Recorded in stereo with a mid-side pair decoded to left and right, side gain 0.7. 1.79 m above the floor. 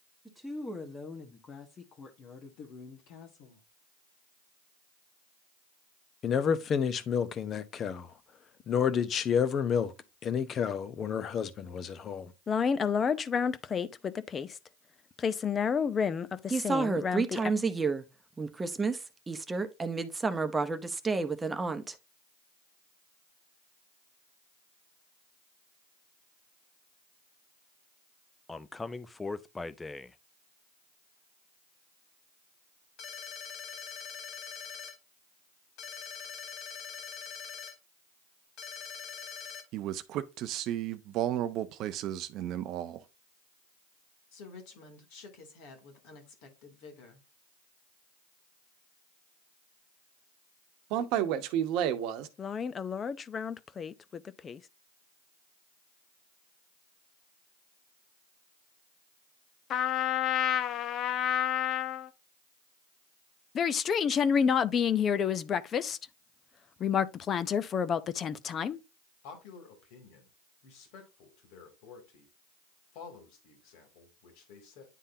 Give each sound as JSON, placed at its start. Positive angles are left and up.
{"t": 0.2, "sound": "a woman speaking", "azimuth_deg": 5, "distance_m": 1.4}
{"t": 6.2, "sound": "a man speaking", "azimuth_deg": 40, "distance_m": 0.9}
{"t": 12.5, "sound": "a woman speaking", "azimuth_deg": 30, "distance_m": 0.7}
{"t": 16.5, "sound": "a woman speaking", "azimuth_deg": -15, "distance_m": 0.8}
{"t": 28.5, "sound": "a man speaking", "azimuth_deg": 15, "distance_m": 0.6}
{"t": 33.0, "sound": "a ringtone", "azimuth_deg": 60, "distance_m": 2.0}
{"t": 39.7, "sound": "a man speaking", "azimuth_deg": -55, "distance_m": 0.6}
{"t": 44.3, "sound": "a woman speaking", "azimuth_deg": 70, "distance_m": 3.0}
{"t": 50.9, "sound": "a man speaking", "azimuth_deg": -65, "distance_m": 1.0}
{"t": 52.4, "sound": "a woman speaking", "azimuth_deg": 30, "distance_m": 0.5}
{"t": 59.7, "sound": "a trumpet", "azimuth_deg": 50, "distance_m": 0.6}
{"t": 63.5, "sound": "a woman speaking", "azimuth_deg": 35, "distance_m": 0.6}
{"t": 69.2, "sound": "a man speaking", "azimuth_deg": 70, "distance_m": 2.5}